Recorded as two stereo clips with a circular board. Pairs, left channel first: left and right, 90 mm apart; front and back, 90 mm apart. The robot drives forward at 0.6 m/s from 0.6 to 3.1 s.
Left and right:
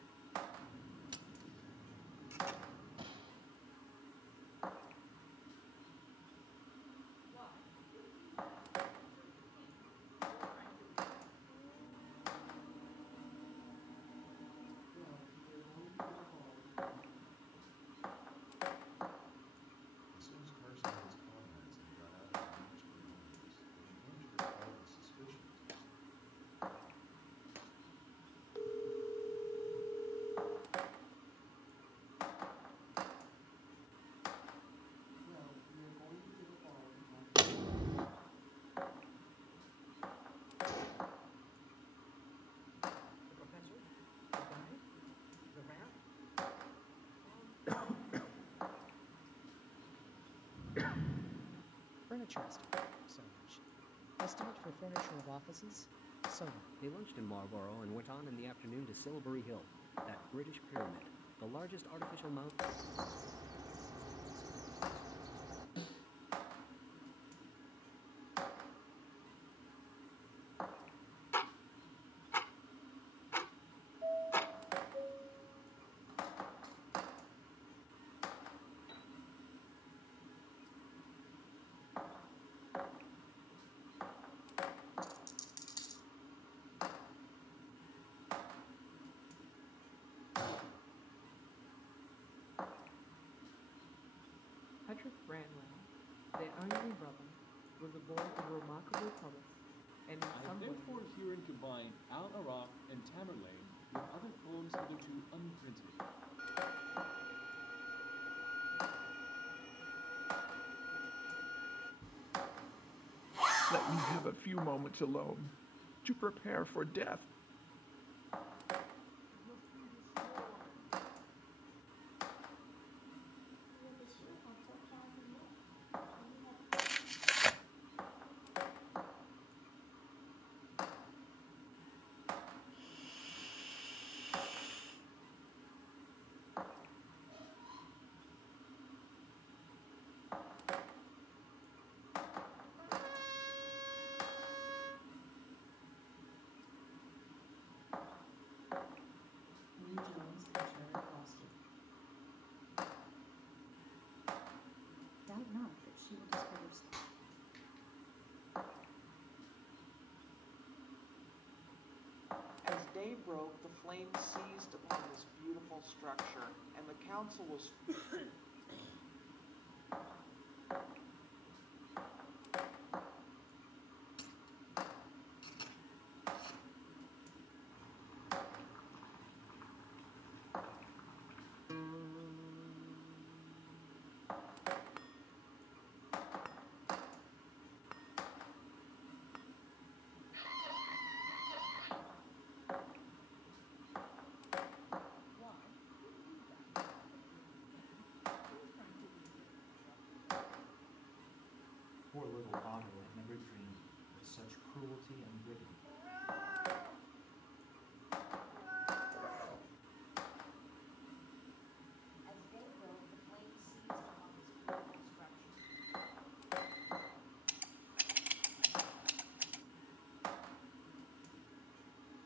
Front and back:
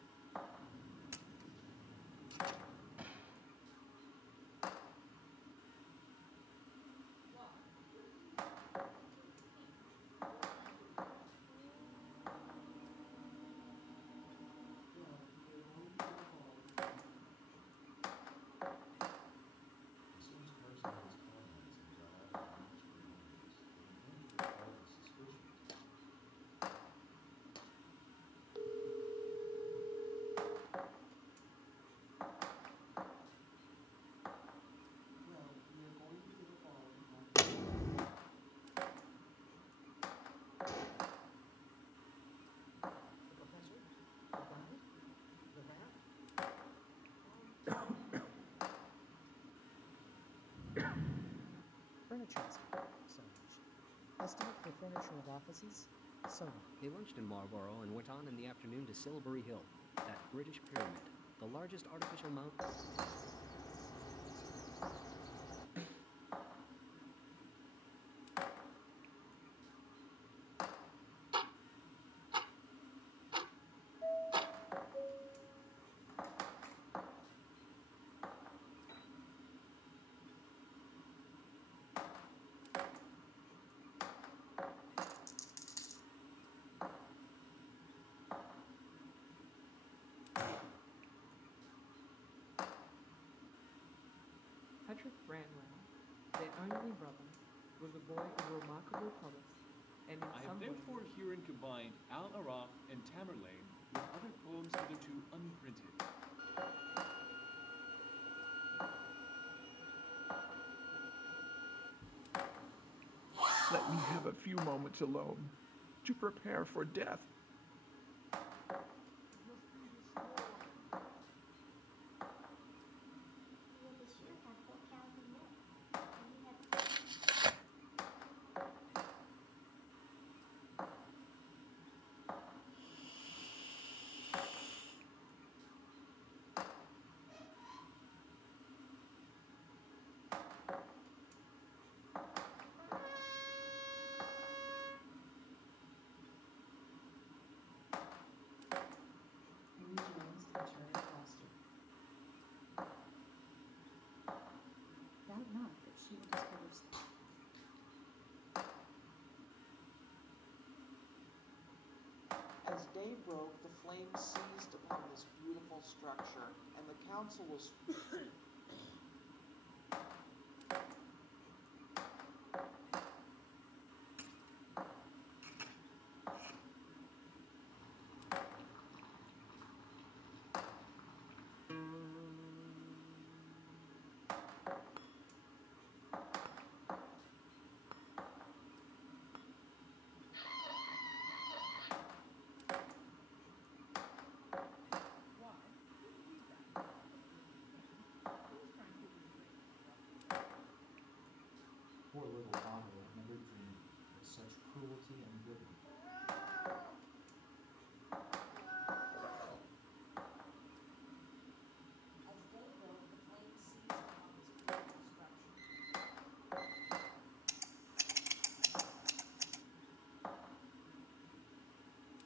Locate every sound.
1.1 s a camera shutter: 120° right, 0.7 m; by 2.6 s 155° right, 1.4 m
3.0 s a gunshot: 105° right, 2 m; by 3.5 s 110° right, 2 m
7.2 s a woman speaking: 155° left, 7.5 m
11.5 s singing: 80° left, 0.6 m
14.9 s a woman speaking: 25° left, 5.5 m
20.1 s a man speaking: 5° right, 4 m
25.7 s a drawer: 25° right, 3 m
28.6 s a phone ringing: 150° left, 0.9 m
35.2 s a woman speaking: 135° right, 6.5 m
37.4 s a door slam: 55° right, 1.0 m
40.7 s a gunshot: 45° left, 1.9 m
43.3 s a man speaking: 20° left, 2.5 m
47.7 s a cough: 145° left, 0.6 m
52.1 s a man speaking: 5° right, 0.6 m
56.8 s a man speaking: 60° left, 0.5 m
62.6 s a bird: 45° right, 0.9 m
65.8 s a snare drum: 115° left, 2 m
71.3 s ticking: 155° left, 0.7 m
74.0 s a chime: 60° right, 4 m
78.9 s a piano: 50° left, 7 m
85.0 s a dropped coin: 50° left, 1.3 m
90.4 s a gunshot: 120° left, 3.5 m
94.9 s a woman speaking: 115° left, 1.0 m
100.3 s a man speaking: 80° left, 1.2 m
106.4 s a violin: 170° left, 1.8 m
112.0 s a zipper: straight behind, 3.5 m
113.7 s a man speaking: 135° left, 0.6 m
119.3 s a man speaking: 70° right, 1.1 m
123.7 s a woman speaking: 95° left, 4 m
126.7 s tearing paper: 175° left, 0.5 m
132.7 s a hiss: straight ahead, 7.5 m
137.3 s a squeak: 95° right, 3 m
142.8 s a trumpet: 135° right, 1.8 m
149.8 s a woman speaking: 35° right, 9.5 m
155.3 s a woman speaking: 140° right, 1.4 m
156.9 s breaking glass: straight ahead, 6 m
162.6 s a woman speaking: 15° right, 1.8 m
167.9 s a cough: 35° right, 1.8 m
174.2 s a camera shutter: 115° left, 3.5 m
177.7 s boiling: 30° left, 4.5 m
181.7 s a guitar: 120° right, 0.7 m
185.0 s a chime: 175° right, 1.0 m
190.3 s a scream: 40° right, 4 m
195.3 s a woman speaking: 125° left, 1.4 m
202.1 s a man speaking: 170° left, 4.5 m
205.8 s a cat meowing: 35° right, 2.0 m
209.1 s a zipper: 35° left, 3.5 m
212.2 s a woman speaking: 160° left, 4 m
215.6 s an alarm clock: 135° right, 7.5 m
217.5 s scissors: 150° right, 0.5 m